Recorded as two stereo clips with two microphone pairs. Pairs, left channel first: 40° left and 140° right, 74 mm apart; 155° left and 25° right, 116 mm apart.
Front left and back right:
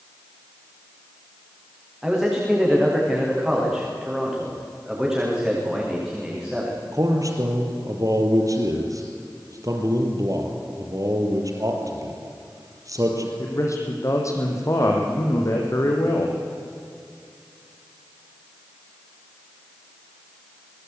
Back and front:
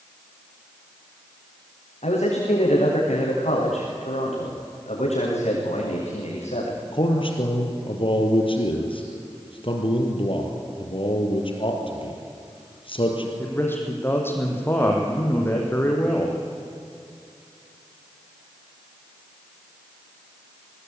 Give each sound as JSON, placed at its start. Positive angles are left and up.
{"t": 2.0, "sound": "a man speaking", "azimuth_deg": 140, "distance_m": 8.5}
{"t": 6.9, "sound": "a man speaking", "azimuth_deg": -170, "distance_m": 4.0}
{"t": 13.4, "sound": "a man speaking", "azimuth_deg": 85, "distance_m": 4.5}